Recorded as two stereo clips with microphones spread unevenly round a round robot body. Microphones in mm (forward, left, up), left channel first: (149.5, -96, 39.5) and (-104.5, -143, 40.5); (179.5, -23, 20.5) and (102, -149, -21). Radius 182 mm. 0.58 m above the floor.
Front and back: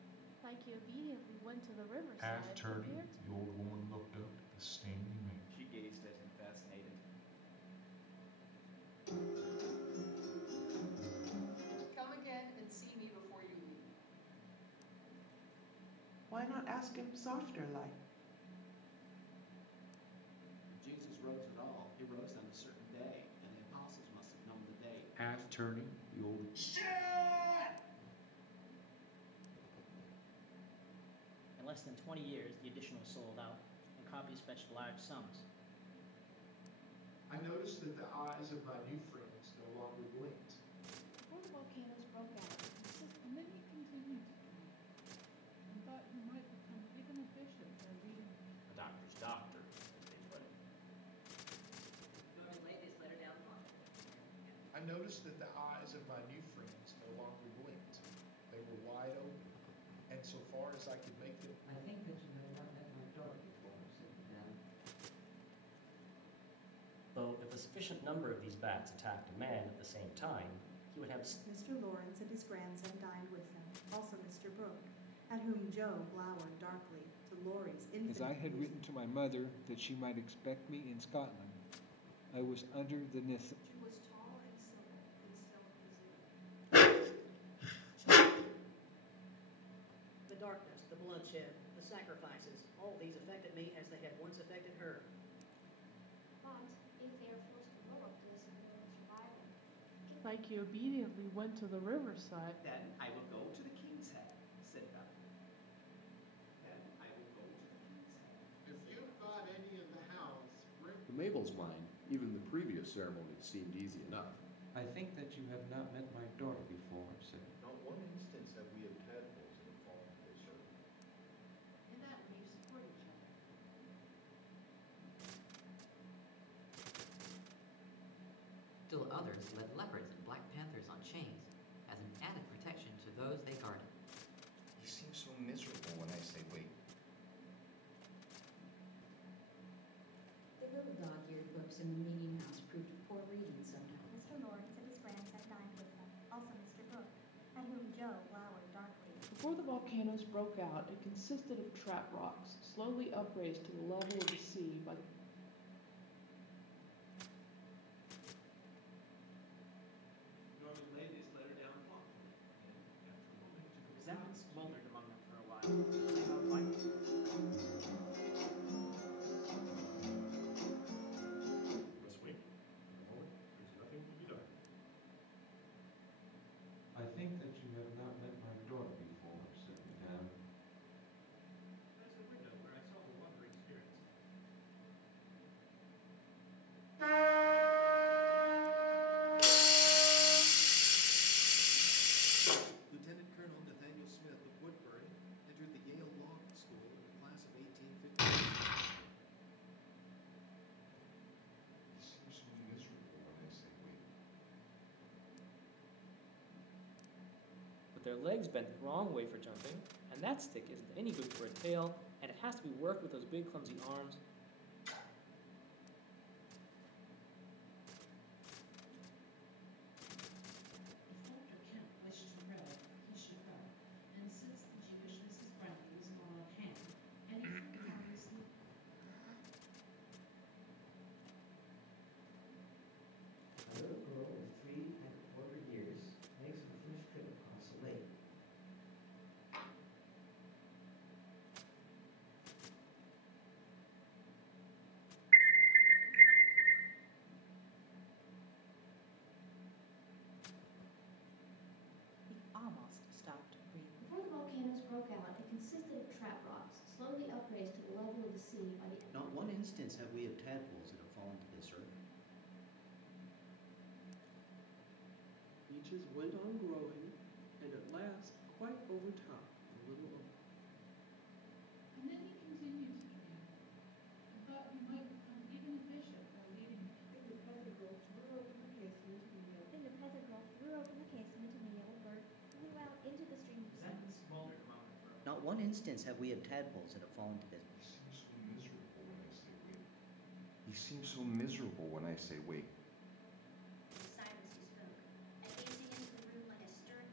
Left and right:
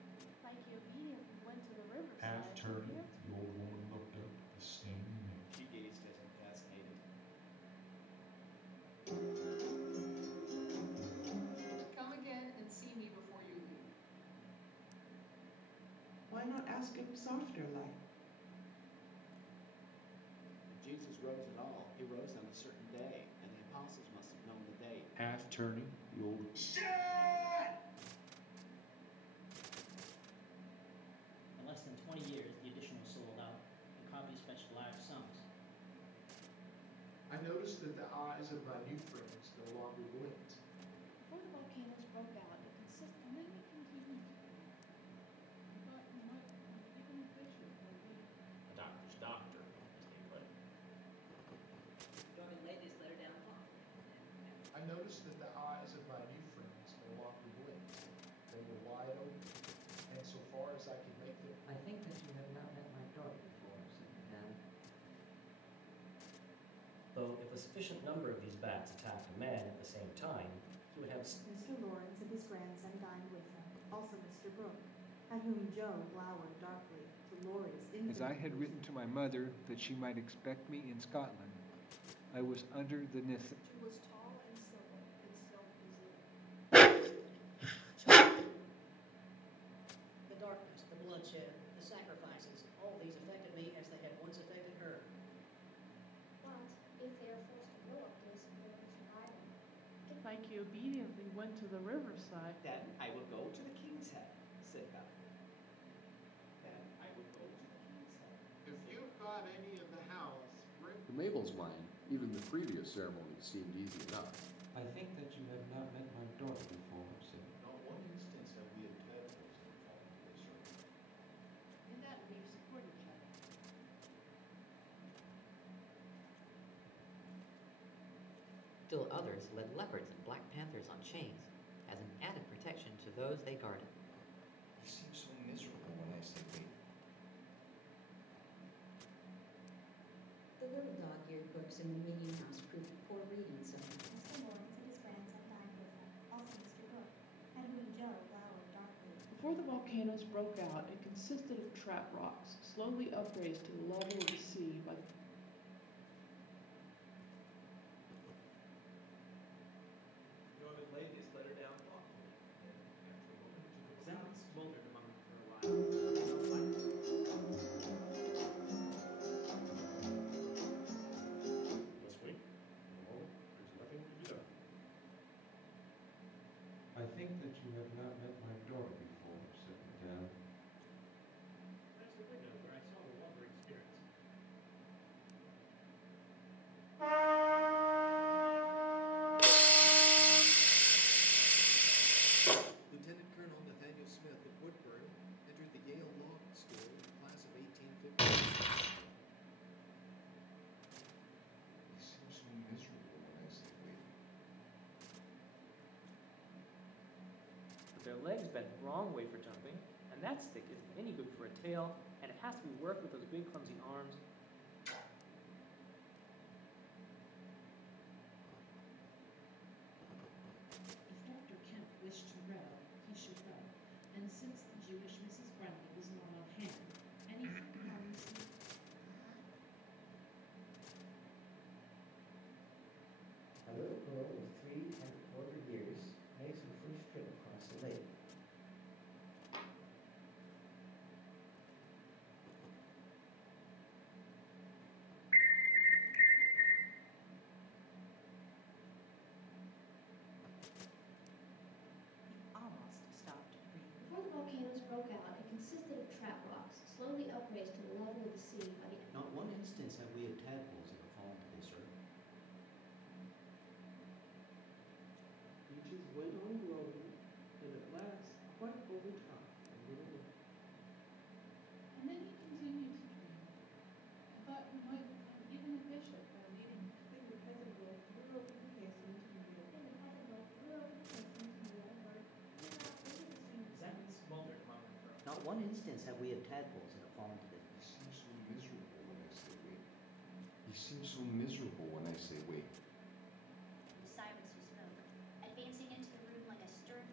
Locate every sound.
0.4 s a woman speaking: 140° left, 0.6 m
2.2 s a man speaking: 80° right, 3 m
5.5 s a man speaking: 90° left, 0.8 m
9.1 s a guitar: 20° left, 5 m
11.9 s a woman speaking: 65° right, 3 m
16.3 s a woman speaking: 100° left, 1.0 m
20.7 s a woman speaking: 20° left, 1.7 m
25.2 s a man speaking: 30° left, 1.0 m
26.6 s a shout: 45° left, 4.5 m
31.6 s a man speaking: 95° left, 0.7 m
37.3 s a man speaking: 10° left, 5 m
41.2 s a woman speaking: 50° left, 1.1 m
43.2 s a woman speaking: 125° left, 0.6 m
48.7 s a man speaking: 65° right, 2.5 m
52.3 s a man speaking: 25° left, 6 m
54.7 s a man speaking: 130° right, 1.5 m
61.7 s a man speaking: 5° left, 4.5 m
67.2 s a man speaking: 105° right, 1.6 m
71.5 s a woman speaking: 160° left, 1.2 m
78.1 s a man speaking: 40° right, 0.7 m
83.6 s a woman speaking: 5° right, 2.5 m
86.7 s a dog barking: 20° right, 0.8 m
90.3 s a man speaking: 70° right, 3 m
96.4 s a woman speaking: 45° left, 3.5 m
100.2 s a woman speaking: 125° right, 0.6 m
102.6 s a man speaking: 15° left, 1.8 m
106.6 s a man speaking: 10° left, 4.5 m
108.7 s a woman speaking: 20° right, 4.5 m
111.1 s a man speaking: 5° right, 0.7 m
114.7 s a man speaking: 125° right, 1.4 m
117.6 s a man speaking: 75° right, 3 m
121.9 s a woman speaking: 30° left, 1.6 m
128.9 s a man speaking: 10° left, 1.4 m
134.8 s a man speaking: 80° right, 2.5 m
140.6 s a woman speaking: 60° left, 1.6 m
144.1 s a woman speaking: 85° right, 3 m
149.3 s a woman speaking: 60° left, 0.7 m
154.0 s crushing: 65° right, 1.1 m
160.6 s a man speaking: 15° left, 2.5 m
163.9 s a man speaking: 120° left, 1.0 m
165.6 s a guitar: 30° left, 4.5 m
171.9 s a man speaking: 15° left, 3 m
176.9 s a man speaking: 35° left, 4.5 m
182.0 s a man speaking: 25° left, 5 m
187.0 s a trumpet: 145° left, 1.6 m
189.4 s a hiss: 25° right, 0.9 m
192.9 s a man speaking: 50° left, 1.1 m
198.2 s an explosion: 5° left, 1.1 m
201.9 s a man speaking: 50° left, 2 m
207.9 s a man speaking: 130° right, 0.7 m
214.8 s a splash: 55° left, 3 m
221.1 s a woman speaking: 40° left, 5 m
227.4 s breathing: 110° right, 0.8 m
233.7 s a man speaking: 5° right, 2.5 m
239.5 s tapping: 5° left, 2 m
245.3 s an alarm: 140° left, 1.5 m
252.3 s a woman speaking: 140° right, 1.0 m
254.0 s a woman speaking: 30° left, 5.5 m
259.1 s a man speaking: 125° right, 1.7 m
265.7 s a woman speaking: 175° left, 0.9 m
271.9 s a woman speaking: 20° right, 3 m
277.1 s a woman speaking: 25° left, 5 m
279.7 s a woman speaking: 155° left, 0.8 m
283.7 s a man speaking: 10° left, 3 m
285.2 s a man speaking: 160° left, 0.7 m
287.7 s a man speaking: 15° left, 5 m
290.7 s a man speaking: 115° left, 0.6 m
293.9 s a woman speaking: 35° right, 3.5 m